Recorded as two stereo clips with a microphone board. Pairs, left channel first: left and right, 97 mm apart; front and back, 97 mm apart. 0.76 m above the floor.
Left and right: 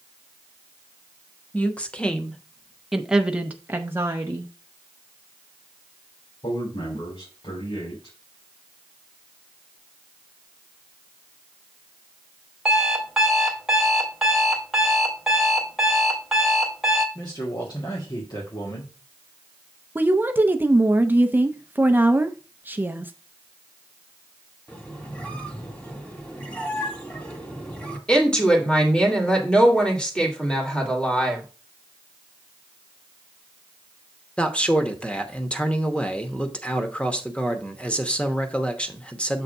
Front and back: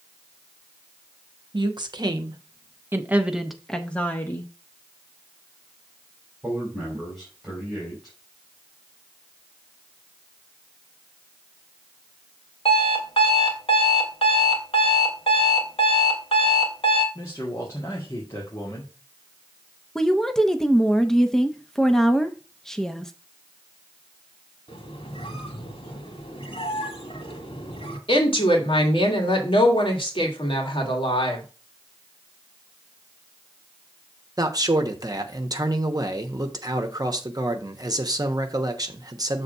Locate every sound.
1.5 s a woman speaking: 160° left, 1.1 m; by 4.5 s 40° right, 0.9 m
6.4 s a man speaking: 90° left, 3.5 m
12.7 s an alarm clock: 5° right, 2 m
17.1 s a man speaking: 55° left, 1.8 m
19.9 s a woman speaking: 75° right, 0.6 m
24.7 s a squeak: 15° left, 2 m
28.1 s a woman speaking: 10° left, 2 m
34.4 s a man speaking: 160° left, 1.0 m